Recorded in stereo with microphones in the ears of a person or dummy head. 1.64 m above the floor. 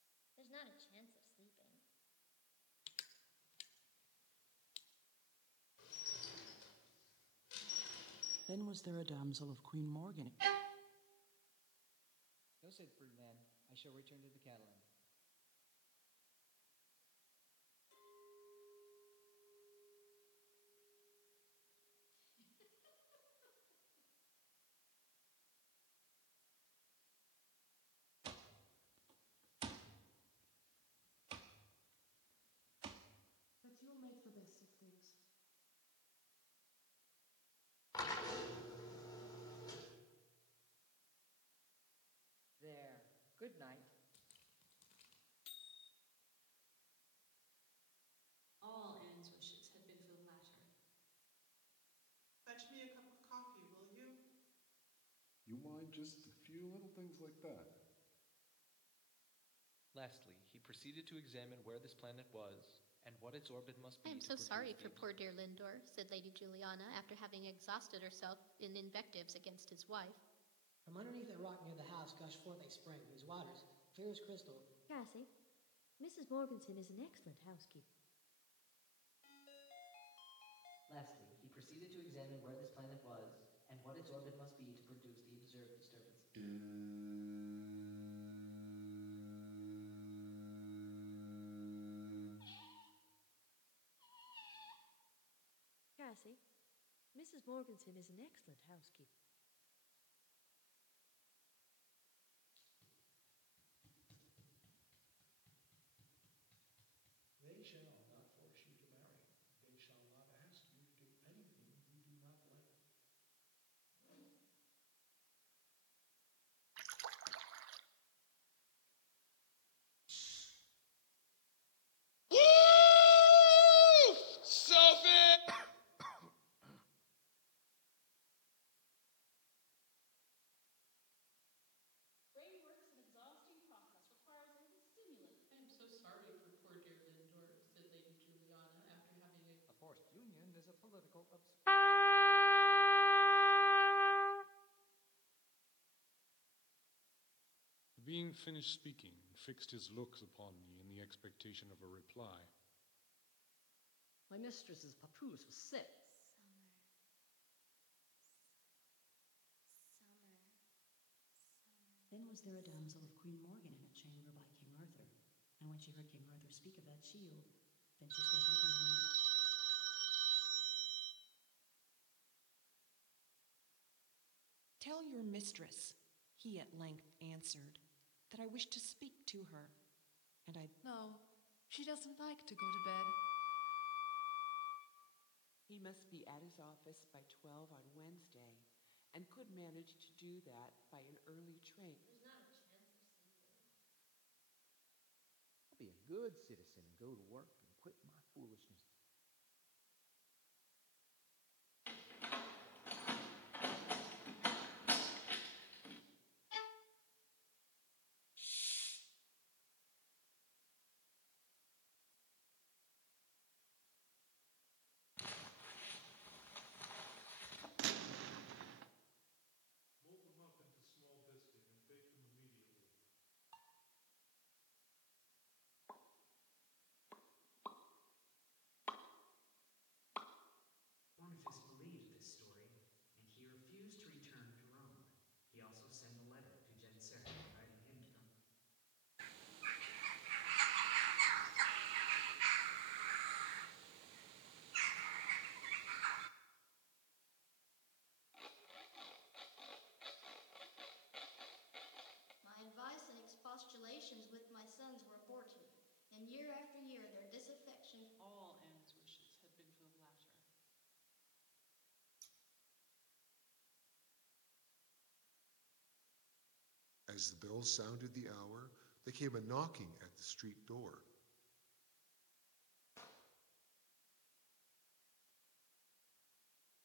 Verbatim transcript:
There's not a chance of sleeping. Then was there a damsel of Queen Morgan. No, said Ferdinand, I shall return to the Catalan. But you'll make the best of things. There. Good night. All Anne's wishes had been for the latter. Fetch me a cup of coffee, will you? You mind just a few little things like that? Lastly, he proceeded to examine where this planet was, and what its orbit must be. I am so sorry for poor dear Lindor, said Lady Juliana, after having exhausted herself in invectives against his wife. From underneath that rock near the house gushed forth a spring, whose waters, clear as crystal... Cassie, Missus Morganson is an excellent housekeeper. Lastly, he proceeded to examine where this planet was, and what its orbit must be to produce the observed disturbance. Cassie, Missus Morganson is an excellent housekeeper. They shall not force you to marry. They shall not ask you to do anything you do not like. Sophie! Brain work's an exhausting process, requires a little stimulant. I am so sorry for poor dear Lindor, said Lady Juliana, after having a... A forced union is a political obs... The being finished speaking, fixed his looks upon me in the expectation of a reply. My mistress's papoose was sick. Summer. Summer. Summer. Then was there a damsel of Queen Morgan in a chamber by King Arthur. And when she heard King Arthur speak of that shield, then she spake openly. Tell your mistress, he at length answered, that I wish to speak to her. And I... No, she doesn't like to go to bed. He must be at his office by twelve on Wednesday, and could manage to do that by an early train. There's not a chance of sleeping. I'll be a good citizen and go to work and quit my foolishness. Small biscuit and bake them immediately. Boniface believed this story, and he refused to return to Rome. He also sent a letter to Genseric inviting him to come. Advice and expostulations with my sons were abortive, and year after year their disaffection... All Anne's wishes had been for the latter. As the bell sounded the hour, there came a knocking at the street door.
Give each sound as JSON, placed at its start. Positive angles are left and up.
{"t": 0.4, "sound": "a woman speaking", "side_deg": 35, "distance_m": 1.8}
{"t": 2.9, "sound": "crushing", "side_deg": 40, "distance_m": 1.0}
{"t": 5.8, "sound": "dishes clattering", "side_deg": 80, "distance_m": 4.5}
{"t": 8.5, "sound": "a woman speaking", "side_deg": -20, "distance_m": 0.7}
{"t": 10.4, "sound": "a violin", "side_deg": -45, "distance_m": 0.8}
{"t": 12.6, "sound": "a man speaking", "side_deg": -25, "distance_m": 1.1}
{"t": 17.9, "sound": "a clink", "side_deg": 70, "distance_m": 6.5}
{"t": 22.1, "sound": "a giggle", "side_deg": 55, "distance_m": 6.0}
{"t": 28.2, "sound": "an alarm clock", "side_deg": -20, "distance_m": 1.3}
{"t": 33.6, "sound": "a woman speaking", "side_deg": 85, "distance_m": 2.0}
{"t": 37.9, "sound": "a drill", "side_deg": 25, "distance_m": 4.5}
{"t": 42.6, "sound": "a woman speaking", "side_deg": -15, "distance_m": 2.5}
{"t": 44.1, "sound": "dripping", "side_deg": 35, "distance_m": 1.5}
{"t": 45.5, "sound": "a microwave", "side_deg": 35, "distance_m": 1.0}
{"t": 48.6, "sound": "a woman speaking", "side_deg": -60, "distance_m": 5.5}
{"t": 52.5, "sound": "a woman speaking", "side_deg": -85, "distance_m": 6.5}
{"t": 55.5, "sound": "a man speaking", "side_deg": 15, "distance_m": 2.5}
{"t": 59.9, "sound": "a man speaking", "side_deg": -5, "distance_m": 1.2}
{"t": 64.0, "sound": "a woman speaking", "side_deg": -80, "distance_m": 1.0}
{"t": 70.9, "sound": "a man speaking", "side_deg": -30, "distance_m": 2.5}
{"t": 74.9, "sound": "a woman speaking", "side_deg": 65, "distance_m": 0.7}
{"t": 79.2, "sound": "a ringtone", "side_deg": 50, "distance_m": 3.0}
{"t": 80.9, "sound": "a man speaking", "side_deg": 15, "distance_m": 5.0}
{"t": 86.3, "sound": "singing", "side_deg": -65, "distance_m": 6.5}
{"t": 92.4, "sound": "a squeak", "side_deg": 25, "distance_m": 2.5}
{"t": 96.0, "sound": "a woman speaking", "side_deg": 40, "distance_m": 0.6}
{"t": 102.6, "sound": "tape being pulled", "side_deg": 10, "distance_m": 8.5}
{"t": 107.4, "sound": "a man speaking", "side_deg": -60, "distance_m": 6.5}
{"t": 113.9, "sound": "a whoosh", "side_deg": 55, "distance_m": 5.5}
{"t": 116.8, "sound": "a splash", "side_deg": -75, "distance_m": 0.8}
{"t": 120.1, "sound": "snoring", "side_deg": -30, "distance_m": 7.5}
{"t": 122.3, "sound": "a shout", "side_deg": 65, "distance_m": 0.7}
{"t": 125.5, "sound": "a cough", "side_deg": 0, "distance_m": 0.8}
{"t": 132.3, "sound": "a woman speaking", "side_deg": 30, "distance_m": 8.5}
{"t": 135.5, "sound": "a woman speaking", "side_deg": -70, "distance_m": 8.0}
{"t": 139.7, "sound": "a man speaking", "side_deg": 20, "distance_m": 1.6}
{"t": 141.7, "sound": "a trumpet", "side_deg": 15, "distance_m": 0.5}
{"t": 148.0, "sound": "a man speaking", "side_deg": 30, "distance_m": 0.7}
{"t": 154.3, "sound": "a man speaking", "side_deg": 75, "distance_m": 0.7}
{"t": 156.0, "sound": "whispering", "side_deg": -55, "distance_m": 1.7}
{"t": 162.1, "sound": "a woman speaking", "side_deg": 45, "distance_m": 2.0}
{"t": 168.1, "sound": "a phone ringing", "side_deg": -70, "distance_m": 1.9}
{"t": 174.8, "sound": "a woman speaking", "side_deg": -60, "distance_m": 0.7}
{"t": 180.8, "sound": "a woman speaking", "side_deg": 70, "distance_m": 1.0}
{"t": 182.6, "sound": "a flute", "side_deg": 50, "distance_m": 1.8}
{"t": 185.7, "sound": "a woman speaking", "side_deg": 25, "distance_m": 1.1}
{"t": 192.1, "sound": "a woman speaking", "side_deg": -55, "distance_m": 9.0}
{"t": 195.7, "sound": "a man speaking", "side_deg": -35, "distance_m": 0.5}
{"t": 201.9, "sound": "a door slam", "side_deg": 15, "distance_m": 1.8}
{"t": 206.5, "sound": "a violin", "side_deg": 75, "distance_m": 0.6}
{"t": 208.4, "sound": "a hiss", "side_deg": 15, "distance_m": 0.9}
{"t": 215.2, "sound": "crumpling", "side_deg": 10, "distance_m": 1.7}
{"t": 217.8, "sound": "a gunshot", "side_deg": -65, "distance_m": 1.0}
{"t": 220.0, "sound": "a man speaking", "side_deg": 60, "distance_m": 4.5}
{"t": 223.5, "sound": "dishes clattering", "side_deg": -15, "distance_m": 3.0}
{"t": 225.9, "sound": "a pop", "side_deg": 10, "distance_m": 1.7}
{"t": 231.2, "sound": "a man speaking", "side_deg": 75, "distance_m": 7.0}
{"t": 237.2, "sound": "a door slam", "side_deg": 35, "distance_m": 7.0}
{"t": 239.2, "sound": "a bird", "side_deg": -25, "distance_m": 0.7}
{"t": 248.3, "sound": "an alarm clock", "side_deg": 10, "distance_m": 1.1}
{"t": 252.4, "sound": "a woman speaking", "side_deg": 90, "distance_m": 3.5}
{"t": 258.2, "sound": "a woman speaking", "side_deg": -5, "distance_m": 3.5}
{"t": 262.2, "sound": "scissors", "side_deg": -55, "distance_m": 1.8}
{"t": 267.1, "sound": "a man speaking", "side_deg": -75, "distance_m": 0.9}
{"t": 273.0, "sound": "an explosion", "side_deg": 15, "distance_m": 2.5}